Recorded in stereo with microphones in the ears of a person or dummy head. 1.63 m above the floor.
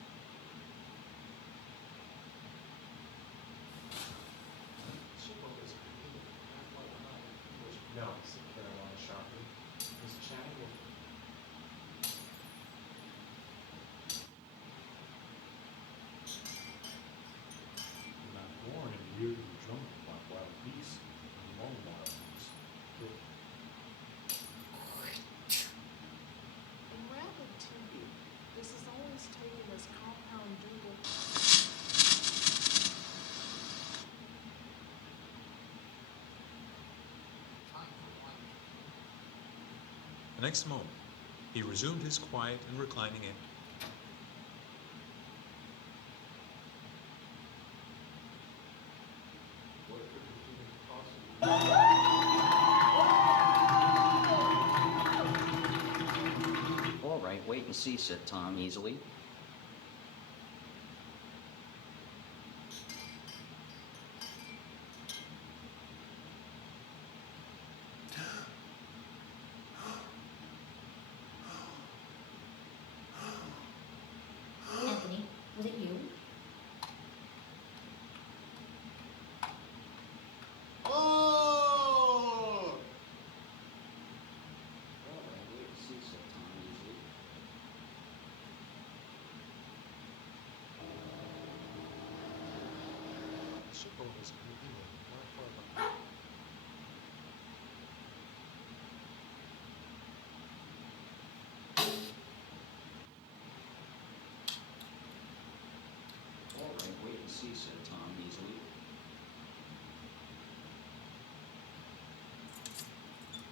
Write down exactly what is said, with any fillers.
Super was competing. No, it's Carolina Sharpie. This channel. When I'm born in the year of the drum like wild beasts and long wild beasts. In Rapid T V, this is always taken as compound duplicate. The next moment, he resumed his quiet and reclining act. All right, wait and see, said Tom easily. Was it you? Oh! Well, I wait to see sometime usually. The shipboard was completely not far behind. Wait and see, said Tom easily.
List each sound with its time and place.
3.7 s footsteps: 30° left (ahead or behind), 2.5 m; by 5.0 s 45° left (ahead or behind), 4 m
5.1 s a man speaking: 35° right (ahead or behind), 5.5 m
7.9 s a man speaking: 20° right (ahead or behind), 3.5 m
9.8 s breaking glass: 15° left (ahead or behind), 3 m
16.3 s a clink: 50° right (ahead or behind), 4 m
18.2 s a man speaking: 50° left (ahead or behind), 2 m
22.1 s breaking glass: 45° left (ahead or behind), 4 m
24.7 s throat clearing: 50° right (ahead or behind), 1.1 m
26.9 s a woman speaking: 55° left (ahead or behind), 1.2 m
31.0 s a bird: 85° left, 0.8 m
37.6 s a man speaking: 55° right (ahead or behind), 2.5 m
40.4 s a man speaking: 75° left (ahead or behind), 0.8 m
43.4 s a microwave: 45° left (ahead or behind), 1.3 m
49.8 s a man speaking: 20° right (ahead or behind), 4 m
51.4 s a clap: 15° left (ahead or behind), 2.5 m
57.0 s a man speaking: 20° left (ahead or behind), 0.7 m
62.7 s a clink: 40° left (ahead or behind), 3 m
68.1 s a gasp: 50° left (ahead or behind), 3 m
74.9 s a woman speaking: 35° left (ahead or behind), 1.8 m
76.8 s typing on a keyboard: 25° left (ahead or behind), 1.2 m
80.8 s a shout: 30° right (ahead or behind), 1.1 m
85.0 s a man speaking: 20° right (ahead or behind), 1.8 m
90.8 s running footsteps: 35° left (ahead or behind), 3 m; by 93.6 s 5° left (ahead or behind), 4 m
93.7 s a man speaking: 80° left, 0.8 m
95.8 s a dog barking: 40° left (ahead or behind), 3 m
101.8 s a snare drum: 5° right (ahead or behind), 1.1 m
104.5 s a crack: 35° right (ahead or behind), 2 m
106.5 s a man speaking: 25° right (ahead or behind), 3 m
112.5 s keys jangling: 45° left (ahead or behind), 0.8 m